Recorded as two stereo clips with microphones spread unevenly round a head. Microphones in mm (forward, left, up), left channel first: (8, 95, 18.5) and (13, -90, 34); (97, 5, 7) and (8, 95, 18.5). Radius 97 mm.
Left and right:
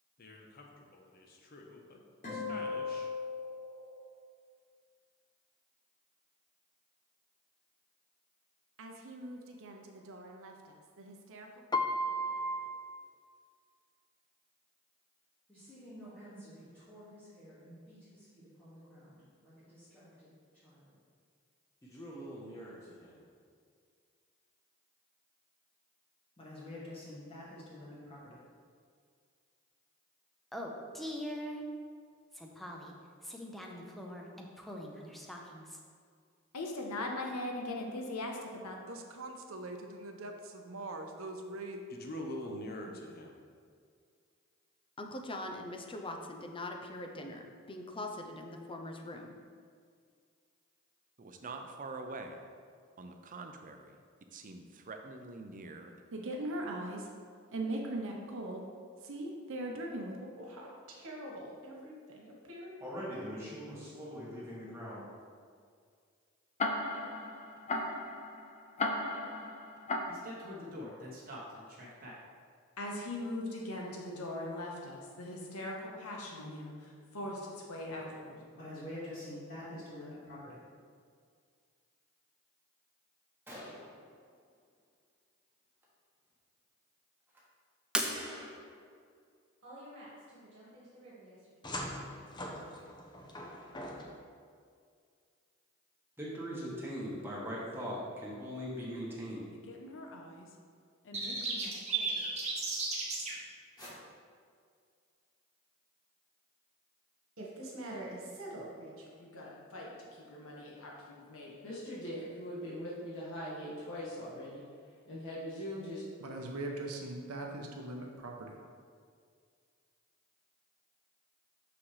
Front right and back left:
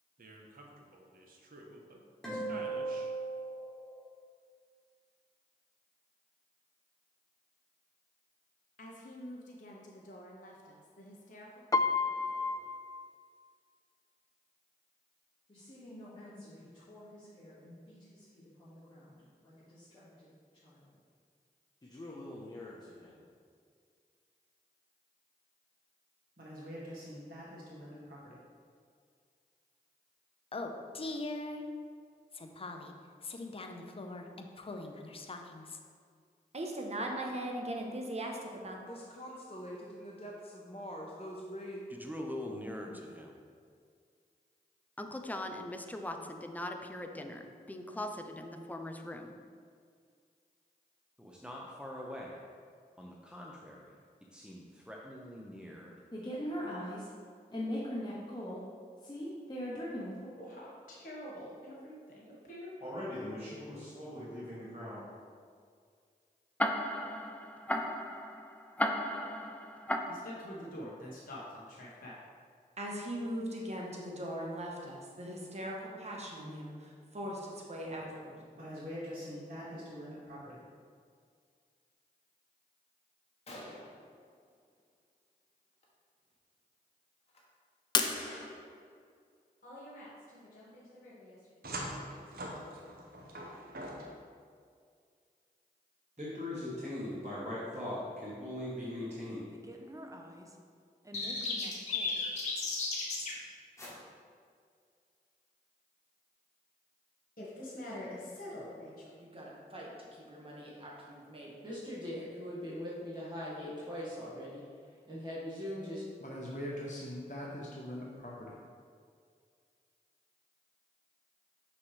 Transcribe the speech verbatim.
They're comfortable, it is true, but stylish. As he moved again to the door and left us, the hysterical... Receiving no answer, he tore his hair and beat his feet upon the ground like a distracted child. She drew a little nearer to him. But as we have just seen, that is to limit property. Oh dear, said Polly, sitting down on the floor and pulling on her stockings. I used to nod my head and get enthusiastic about thus constellated in the depths of Mars, those rays. She drew a little nearer to him. Uncle John and Mister Watson did not appear at dinner, being closeted in the former's room. It was not far away. On the contrary, it seemed threateningly near. They get in her eyes and make her neck cold. See, they are dripping. Oh, how terrible everything appeared. Already the machine was slowly leaving the ground. He stepped toward the door, then stopped and shrank back. As he moved again to the door and left us, the hysterical passion in him forced its way outward. But as we have just seen, that is to limit property. All your rats took a jump into the river yesterday. Victories attained by right thought can only be maintained. They get in her eyes and make her neck cold. If this matter is settled, Rachel, you've got to fight to keep your money after you've made it. Mister Dick, who had been with me to Highgate twice already, and had resumed his... But as we have just seen, that is to limit property.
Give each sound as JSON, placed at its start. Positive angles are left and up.
{"t": 0.2, "sound": "a man speaking", "azimuth_deg": 135, "distance_m": 0.8}
{"t": 2.2, "sound": "a guitar", "azimuth_deg": 40, "distance_m": 2.5}
{"t": 8.8, "sound": "a woman speaking", "azimuth_deg": -75, "distance_m": 0.7}
{"t": 11.7, "sound": "a piano", "azimuth_deg": 20, "distance_m": 0.6}
{"t": 15.5, "sound": "a woman speaking", "azimuth_deg": 10, "distance_m": 1.9}
{"t": 21.8, "sound": "a man speaking", "azimuth_deg": 15, "distance_m": 0.9}
{"t": 26.4, "sound": "a man speaking", "azimuth_deg": 155, "distance_m": 1.6}
{"t": 30.5, "sound": "a woman speaking", "azimuth_deg": 0, "distance_m": 0.7}
{"t": 36.5, "sound": "a woman speaking", "azimuth_deg": 100, "distance_m": 0.9}
{"t": 38.9, "sound": "a woman speaking", "azimuth_deg": -110, "distance_m": 0.6}
{"t": 41.9, "sound": "a man speaking", "azimuth_deg": 55, "distance_m": 0.8}
{"t": 45.0, "sound": "a woman speaking", "azimuth_deg": 30, "distance_m": 0.6}
{"t": 51.2, "sound": "a man speaking", "azimuth_deg": -140, "distance_m": 0.5}
{"t": 56.1, "sound": "a woman speaking", "azimuth_deg": -115, "distance_m": 0.7}
{"t": 60.4, "sound": "a woman speaking", "azimuth_deg": -85, "distance_m": 1.4}
{"t": 62.8, "sound": "a man speaking", "azimuth_deg": -165, "distance_m": 2.0}
{"t": 66.6, "sound": "ticking", "azimuth_deg": 35, "distance_m": 0.6}
{"t": 70.1, "sound": "a man speaking", "azimuth_deg": -45, "distance_m": 1.1}
{"t": 72.8, "sound": "a woman speaking", "azimuth_deg": 100, "distance_m": 1.2}
{"t": 78.5, "sound": "a man speaking", "azimuth_deg": 130, "distance_m": 2.5}
{"t": 83.5, "sound": "a gunshot", "azimuth_deg": -15, "distance_m": 1.3}
{"t": 88.0, "sound": "breaking glass", "azimuth_deg": -15, "distance_m": 0.6}
{"t": 89.6, "sound": "a woman speaking", "azimuth_deg": -60, "distance_m": 1.6}
{"t": 91.6, "sound": "a cupboard door", "azimuth_deg": 160, "distance_m": 0.6}
{"t": 96.2, "sound": "a man speaking", "azimuth_deg": -170, "distance_m": 1.2}
{"t": 99.5, "sound": "a woman speaking", "azimuth_deg": 70, "distance_m": 0.8}
{"t": 101.1, "sound": "a bird", "azimuth_deg": -50, "distance_m": 1.0}
{"t": 103.8, "sound": "a whoosh", "azimuth_deg": 20, "distance_m": 1.7}
{"t": 107.4, "sound": "a woman speaking", "azimuth_deg": -75, "distance_m": 1.5}
{"t": 109.2, "sound": "a woman speaking", "azimuth_deg": 90, "distance_m": 1.6}
{"t": 111.6, "sound": "a woman speaking", "azimuth_deg": 80, "distance_m": 1.8}
{"t": 116.2, "sound": "a man speaking", "azimuth_deg": -105, "distance_m": 0.7}